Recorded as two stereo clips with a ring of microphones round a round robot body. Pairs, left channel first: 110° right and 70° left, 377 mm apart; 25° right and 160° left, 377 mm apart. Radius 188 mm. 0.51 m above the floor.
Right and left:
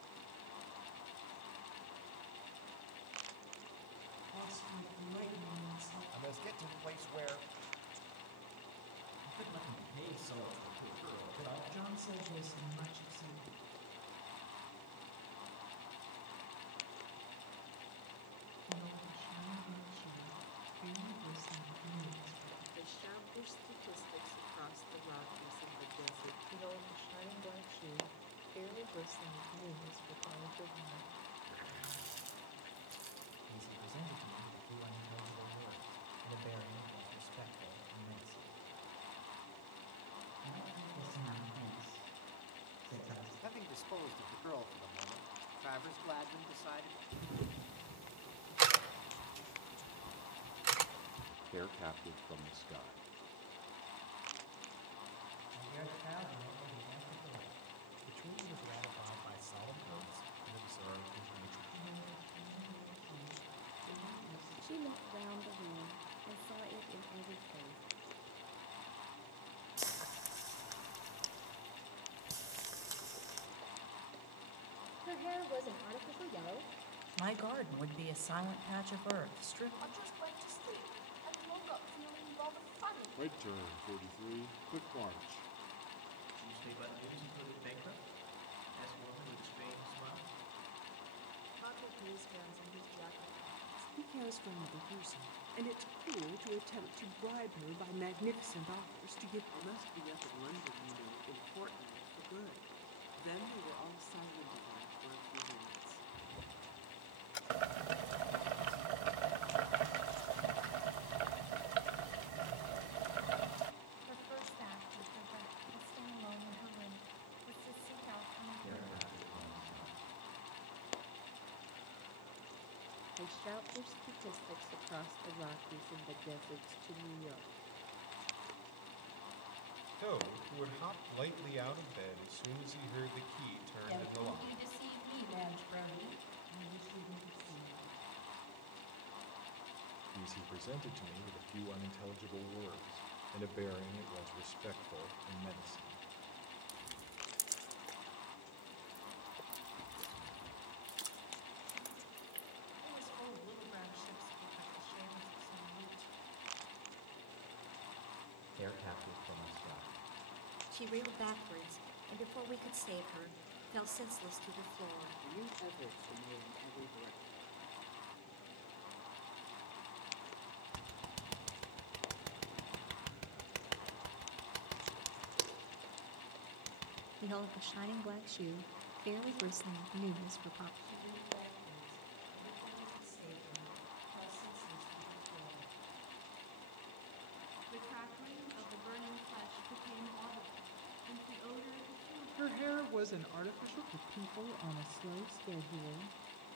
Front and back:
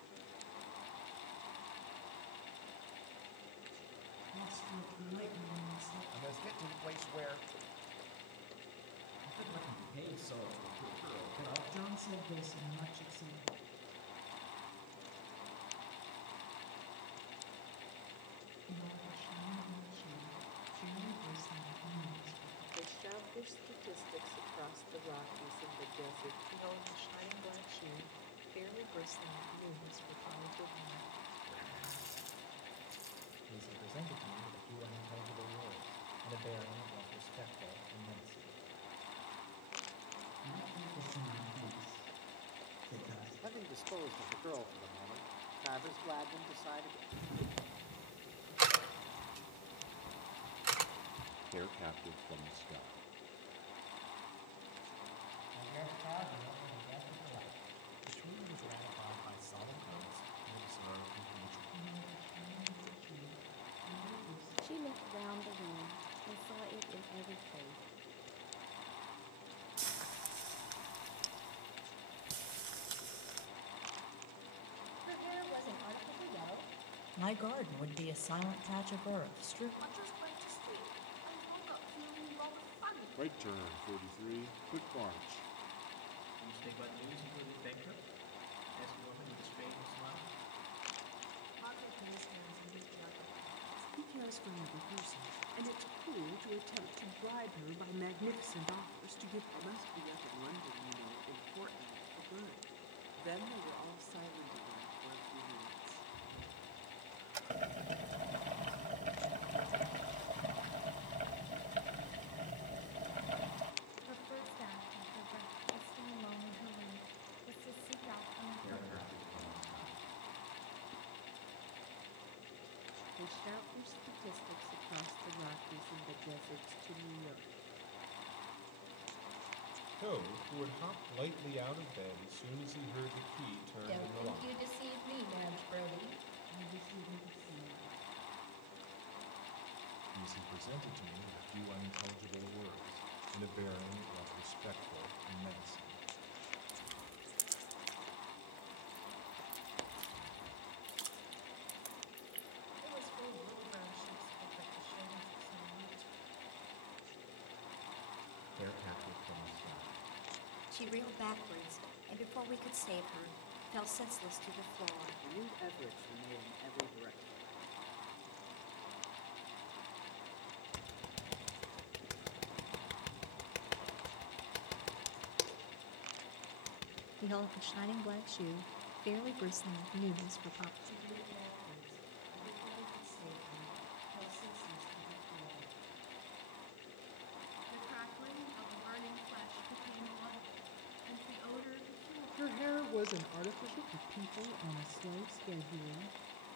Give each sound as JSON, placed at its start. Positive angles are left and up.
{"t": 4.3, "sound": "a woman speaking", "azimuth_deg": 85, "distance_m": 5.5}
{"t": 6.1, "sound": "a man speaking", "azimuth_deg": 65, "distance_m": 2.0}
{"t": 9.2, "sound": "a man speaking", "azimuth_deg": 110, "distance_m": 8.0}
{"t": 11.7, "sound": "a woman speaking", "azimuth_deg": 75, "distance_m": 5.5}
{"t": 18.7, "sound": "a woman speaking", "azimuth_deg": 50, "distance_m": 5.0}
{"t": 22.8, "sound": "a woman speaking", "azimuth_deg": -140, "distance_m": 1.4}
{"t": 26.5, "sound": "a woman speaking", "azimuth_deg": -30, "distance_m": 1.3}
{"t": 31.5, "sound": "a running tap", "azimuth_deg": 75, "distance_m": 4.5}
{"t": 33.5, "sound": "a man speaking", "azimuth_deg": 65, "distance_m": 2.5}
{"t": 40.4, "sound": "a man speaking", "azimuth_deg": 90, "distance_m": 7.0}
{"t": 43.4, "sound": "a man speaking", "azimuth_deg": -125, "distance_m": 0.9}
{"t": 47.1, "sound": "a camera shutter", "azimuth_deg": 110, "distance_m": 1.1}
{"t": 51.5, "sound": "a man speaking", "azimuth_deg": 125, "distance_m": 0.8}
{"t": 55.5, "sound": "a man speaking", "azimuth_deg": 5, "distance_m": 4.0}
{"t": 58.0, "sound": "a man speaking", "azimuth_deg": 125, "distance_m": 2.5}
{"t": 61.7, "sound": "a woman speaking", "azimuth_deg": 95, "distance_m": 6.5}
{"t": 64.6, "sound": "a woman speaking", "azimuth_deg": 70, "distance_m": 1.0}
{"t": 69.8, "sound": "frying", "azimuth_deg": 150, "distance_m": 1.5}
{"t": 75.1, "sound": "a woman speaking", "azimuth_deg": 160, "distance_m": 2.0}
{"t": 77.2, "sound": "a woman speaking", "azimuth_deg": 50, "distance_m": 2.0}
{"t": 79.8, "sound": "a woman speaking", "azimuth_deg": 105, "distance_m": 2.5}
{"t": 83.2, "sound": "a man speaking", "azimuth_deg": -70, "distance_m": 0.9}
{"t": 86.4, "sound": "a man speaking", "azimuth_deg": 45, "distance_m": 5.5}
{"t": 91.6, "sound": "a woman speaking", "azimuth_deg": 120, "distance_m": 2.0}
{"t": 94.0, "sound": "a woman speaking", "azimuth_deg": 120, "distance_m": 0.9}
{"t": 99.5, "sound": "a woman speaking", "azimuth_deg": -155, "distance_m": 1.0}
{"t": 106.1, "sound": "a camera shutter", "azimuth_deg": -170, "distance_m": 2.0}
{"t": 107.5, "sound": "boiling", "azimuth_deg": 85, "distance_m": 0.8}
{"t": 114.1, "sound": "a woman speaking", "azimuth_deg": 45, "distance_m": 3.0}
{"t": 118.6, "sound": "a man speaking", "azimuth_deg": 35, "distance_m": 7.0}
{"t": 123.2, "sound": "a woman speaking", "azimuth_deg": 155, "distance_m": 0.7}
{"t": 130.0, "sound": "a man speaking", "azimuth_deg": 85, "distance_m": 2.0}
{"t": 133.9, "sound": "a woman speaking", "azimuth_deg": -160, "distance_m": 2.5}
{"t": 136.5, "sound": "a woman speaking", "azimuth_deg": 115, "distance_m": 4.5}
{"t": 140.1, "sound": "a man speaking", "azimuth_deg": 160, "distance_m": 1.7}
{"t": 146.7, "sound": "crushing", "azimuth_deg": 145, "distance_m": 2.0}
{"t": 152.8, "sound": "a woman speaking", "azimuth_deg": -150, "distance_m": 2.0}
{"t": 158.6, "sound": "a man speaking", "azimuth_deg": 110, "distance_m": 2.0}
{"t": 160.7, "sound": "a woman speaking", "azimuth_deg": 20, "distance_m": 1.7}
{"t": 165.2, "sound": "a man speaking", "azimuth_deg": -60, "distance_m": 1.0}
{"t": 170.7, "sound": "a clap", "azimuth_deg": 40, "distance_m": 1.8}
{"t": 177.2, "sound": "a woman speaking", "azimuth_deg": 25, "distance_m": 1.0}
{"t": 180.8, "sound": "a woman speaking", "azimuth_deg": 90, "distance_m": 8.0}
{"t": 187.7, "sound": "a woman speaking", "azimuth_deg": 35, "distance_m": 5.5}
{"t": 192.4, "sound": "a woman speaking", "azimuth_deg": 40, "distance_m": 1.0}
{"t": 193.9, "sound": "a woman speaking", "azimuth_deg": 130, "distance_m": 0.7}